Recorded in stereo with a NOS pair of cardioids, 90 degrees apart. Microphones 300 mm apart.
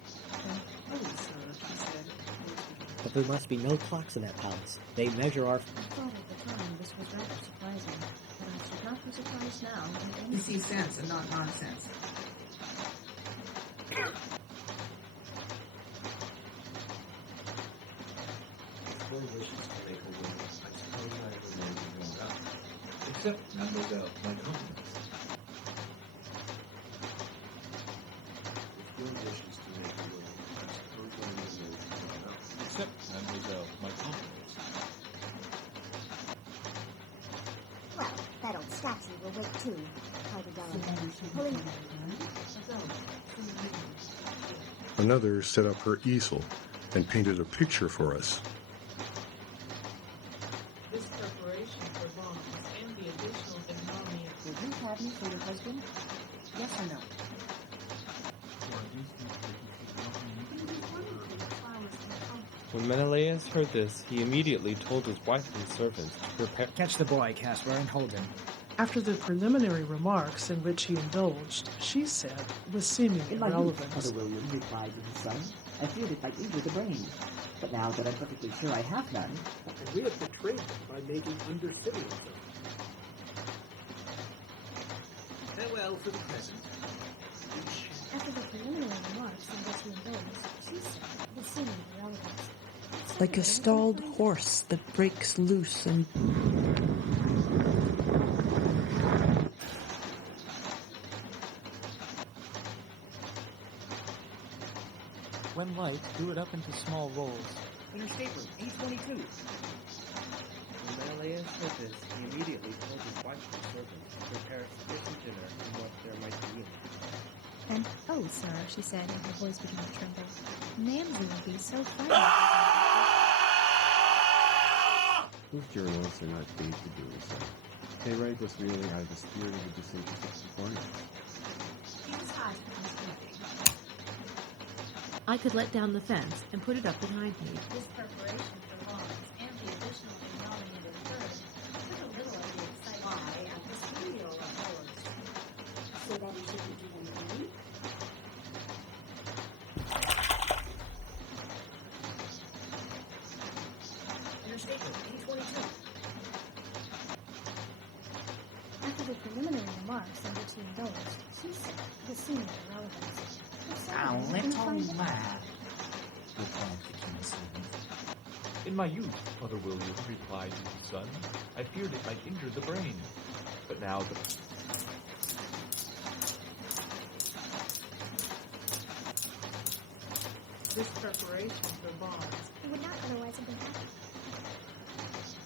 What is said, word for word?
But there must be no clocks in that palace. They measure our... I thought at the time this was rather surprising, but I should not be surprised now. You see sense and not nonsense. Except, no doubt, my confidence. If your wish is to make a will, I suppose I will move someone else. Except, mademoiselle, my confidence. Well, that old statue will wait too. Another set up her easel and painted a picture for us. This preparation for bombs and the additional economy. Did you have me for your husband? Yes or no? When Menelaus heard this, he immediately told his wife and his servants to prepare... Catch the boy, Caspar, and hold him. After the preliminary remarks in which he indulged, she said, with seeming irrelevance... Father William replied to his son, I feared it might injure the brain. But now that I'm perfectly sure I have none... And we have betrayed them by making underfitting of them. Farewell for the present. After the preliminary remarks in which he indulged, she said, with seeming irrelevance... Like a stalled horse that breaks loose and... When light, do it up into small rolls. Inner stateroom, eight twenty-two. When Menelaus heard this, he immediately told his wife and servants to prepare sufficient dinner and what there might be in it. And, oh, sir, she said, and her voice began to tremble, Namsy would be so funny. These journalists are not paid to do so. They write this really out of the spirit of the disinterested performance. I could let down the fence and put it up behind me. This preparation for bombs and the additional denominator third took a little of the excitement at the studio of horrors. So that we should be doing the money? Inner stateroom, eight twenty-two. After the preliminary remarks in which he indulged, she said, the seeming irrelevance. A little lad, replied the king's servant. In my youth, Father William replied to his son, I feared it might injure the brain. But now the... This preparation for bombs. It would not otherwise have been happening.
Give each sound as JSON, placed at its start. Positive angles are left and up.
{"t": 0.4, "sound": "a woman speaking", "azimuth_deg": 50, "distance_m": 1.9}
{"t": 3.0, "sound": "a man speaking", "azimuth_deg": -25, "distance_m": 0.7}
{"t": 5.8, "sound": "a woman speaking", "azimuth_deg": -50, "distance_m": 1.2}
{"t": 10.3, "sound": "a woman speaking", "azimuth_deg": 40, "distance_m": 3.0}
{"t": 13.9, "sound": "a cough", "azimuth_deg": 5, "distance_m": 0.6}
{"t": 18.9, "sound": "a man speaking", "azimuth_deg": 65, "distance_m": 5.0}
{"t": 23.1, "sound": "a man speaking", "azimuth_deg": -50, "distance_m": 2.5}
{"t": 28.8, "sound": "a man speaking", "azimuth_deg": -60, "distance_m": 2.5}
{"t": 32.6, "sound": "a man speaking", "azimuth_deg": -20, "distance_m": 1.6}
{"t": 38.0, "sound": "a woman speaking", "azimuth_deg": 10, "distance_m": 1.7}
{"t": 40.6, "sound": "a woman speaking", "azimuth_deg": 60, "distance_m": 5.0}
{"t": 42.5, "sound": "a woman speaking", "azimuth_deg": 55, "distance_m": 3.0}
{"t": 45.0, "sound": "a man speaking", "azimuth_deg": 50, "distance_m": 0.5}
{"t": 50.9, "sound": "a woman speaking", "azimuth_deg": 65, "distance_m": 5.0}
{"t": 54.4, "sound": "a woman speaking", "azimuth_deg": -15, "distance_m": 1.4}
{"t": 58.7, "sound": "a man speaking", "azimuth_deg": 50, "distance_m": 4.0}
{"t": 60.5, "sound": "a woman speaking", "azimuth_deg": -55, "distance_m": 3.5}
{"t": 62.7, "sound": "a man speaking", "azimuth_deg": 25, "distance_m": 0.6}
{"t": 66.8, "sound": "a man speaking", "azimuth_deg": -40, "distance_m": 0.7}
{"t": 68.8, "sound": "a woman speaking", "azimuth_deg": 0, "distance_m": 1.0}
{"t": 73.3, "sound": "a man speaking", "azimuth_deg": -20, "distance_m": 1.4}
{"t": 79.8, "sound": "a man speaking", "azimuth_deg": 5, "distance_m": 2.0}
{"t": 85.6, "sound": "a man speaking", "azimuth_deg": 50, "distance_m": 1.9}
{"t": 88.1, "sound": "a woman speaking", "azimuth_deg": -25, "distance_m": 1.4}
{"t": 93.2, "sound": "a woman speaking", "azimuth_deg": 30, "distance_m": 0.6}
{"t": 96.2, "sound": "snoring", "azimuth_deg": -40, "distance_m": 0.6}
{"t": 99.6, "sound": "a gunshot", "azimuth_deg": -60, "distance_m": 3.0}
{"t": 105.5, "sound": "a man speaking", "azimuth_deg": -15, "distance_m": 0.5}
{"t": 107.9, "sound": "a man speaking", "azimuth_deg": 25, "distance_m": 1.3}
{"t": 110.8, "sound": "a man speaking", "azimuth_deg": -30, "distance_m": 1.0}
{"t": 117.7, "sound": "a woman speaking", "azimuth_deg": 50, "distance_m": 0.6}
{"t": 122.1, "sound": "a scream", "azimuth_deg": -50, "distance_m": 0.6}
{"t": 125.5, "sound": "a man speaking", "azimuth_deg": 35, "distance_m": 0.6}
{"t": 132.1, "sound": "a woman speaking", "azimuth_deg": -60, "distance_m": 4.0}
{"t": 133.7, "sound": "scissors", "azimuth_deg": 30, "distance_m": 0.8}
{"t": 135.3, "sound": "a woman speaking", "azimuth_deg": -50, "distance_m": 0.7}
{"t": 137.7, "sound": "a woman speaking", "azimuth_deg": 60, "distance_m": 3.5}
{"t": 143.0, "sound": "a woman speaking", "azimuth_deg": 60, "distance_m": 3.0}
{"t": 146.0, "sound": "a woman speaking", "azimuth_deg": 40, "distance_m": 2.5}
{"t": 149.8, "sound": "a splash", "azimuth_deg": 20, "distance_m": 1.5}
{"t": 154.4, "sound": "a man speaking", "azimuth_deg": 45, "distance_m": 3.0}
{"t": 158.8, "sound": "a woman speaking", "azimuth_deg": -10, "distance_m": 1.8}
{"t": 163.9, "sound": "a man speaking", "azimuth_deg": 40, "distance_m": 1.4}
{"t": 168.7, "sound": "a man speaking", "azimuth_deg": 5, "distance_m": 2.0}
{"t": 174.2, "sound": "dripping", "azimuth_deg": 65, "distance_m": 3.0}
{"t": 180.7, "sound": "a woman speaking", "azimuth_deg": 55, "distance_m": 2.0}
{"t": 182.6, "sound": "a woman speaking", "azimuth_deg": -70, "distance_m": 1.0}